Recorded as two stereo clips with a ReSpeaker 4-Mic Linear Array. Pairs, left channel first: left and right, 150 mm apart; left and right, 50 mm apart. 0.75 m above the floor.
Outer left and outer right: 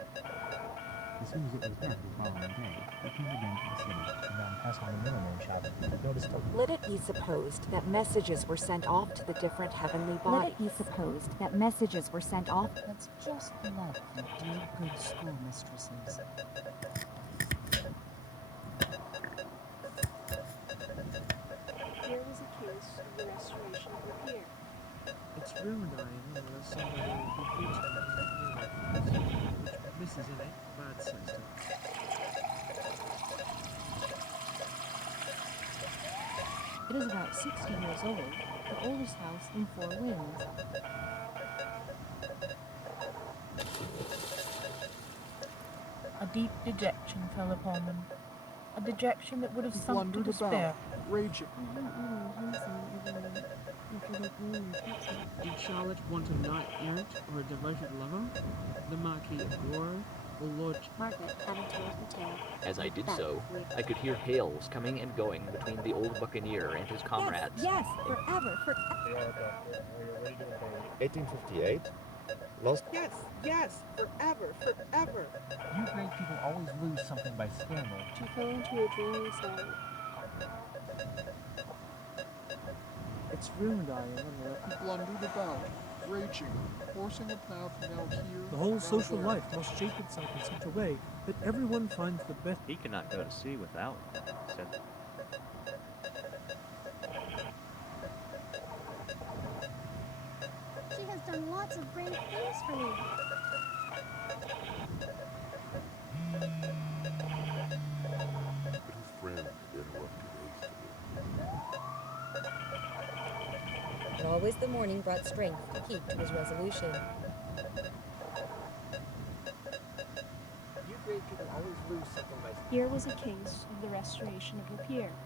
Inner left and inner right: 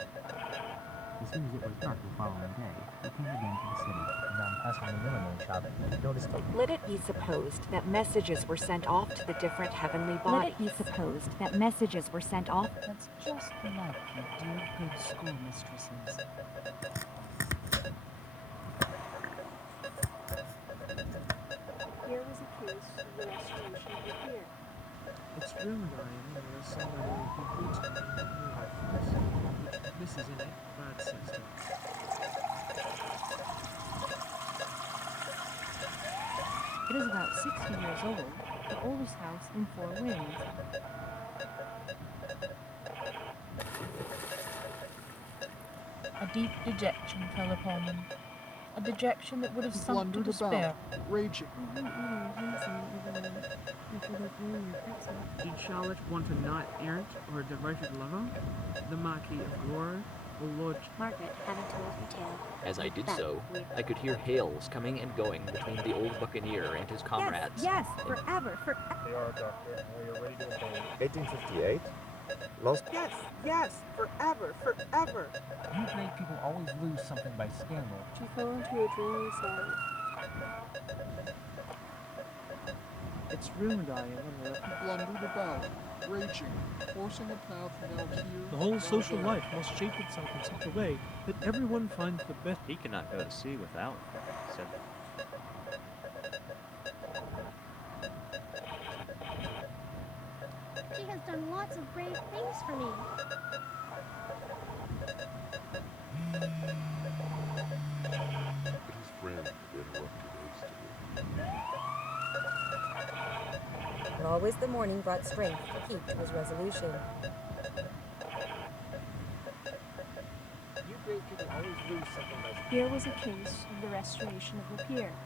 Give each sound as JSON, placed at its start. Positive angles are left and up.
{"t": 1.2, "sound": "a man speaking", "side_deg": -75}
{"t": 6.5, "sound": "a woman speaking", "side_deg": -30}
{"t": 10.3, "sound": "a woman speaking", "side_deg": 25}
{"t": 12.9, "sound": "a woman speaking", "side_deg": -30}
{"t": 16.8, "sound": "chopping", "side_deg": -80}
{"t": 22.1, "sound": "a woman speaking", "side_deg": 60}
{"t": 25.4, "sound": "a woman speaking", "side_deg": 5}
{"t": 31.6, "sound": "a running tap", "side_deg": -75}
{"t": 36.9, "sound": "a woman speaking", "side_deg": -35}
{"t": 43.6, "sound": "a splash", "side_deg": 45}
{"t": 46.2, "sound": "a woman speaking", "side_deg": -10}
{"t": 49.7, "sound": "a woman speaking", "side_deg": 15}
{"t": 51.6, "sound": "a woman speaking", "side_deg": 50}
{"t": 55.4, "sound": "a woman speaking", "side_deg": -40}
{"t": 61.0, "sound": "a woman speaking", "side_deg": 25}
{"t": 62.6, "sound": "a man speaking", "side_deg": -10}
{"t": 67.2, "sound": "a woman speaking", "side_deg": -35}
{"t": 69.0, "sound": "a man speaking", "side_deg": 75}
{"t": 71.0, "sound": "a man speaking", "side_deg": -70}
{"t": 72.9, "sound": "a woman speaking", "side_deg": 75}
{"t": 75.7, "sound": "a man speaking", "side_deg": -5}
{"t": 78.2, "sound": "a woman speaking", "side_deg": -50}
{"t": 83.3, "sound": "a woman speaking", "side_deg": -30}
{"t": 84.7, "sound": "a woman speaking", "side_deg": 5}
{"t": 88.5, "sound": "a man speaking", "side_deg": -20}
{"t": 92.7, "sound": "a man speaking", "side_deg": 10}
{"t": 100.9, "sound": "a woman speaking", "side_deg": -20}
{"t": 106.1, "sound": "a phone buzzing", "side_deg": -10}
{"t": 108.9, "sound": "a man speaking", "side_deg": -15}
{"t": 114.2, "sound": "a woman speaking", "side_deg": -70}
{"t": 120.8, "sound": "a man speaking", "side_deg": 0}
{"t": 122.7, "sound": "a woman speaking", "side_deg": 50}